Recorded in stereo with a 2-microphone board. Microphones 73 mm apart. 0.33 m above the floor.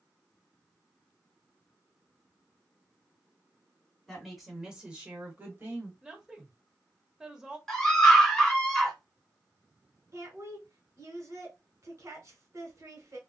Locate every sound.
4.1 s a woman speaking: 5° left (ahead or behind), 1.4 m; by 5.9 s 30° right (ahead or behind), 1.8 m
6.0 s a woman speaking: 10° right (ahead or behind), 1.1 m
7.7 s a scream: 5° left (ahead or behind), 1.6 m
10.1 s a woman speaking: 45° right (ahead or behind), 1.6 m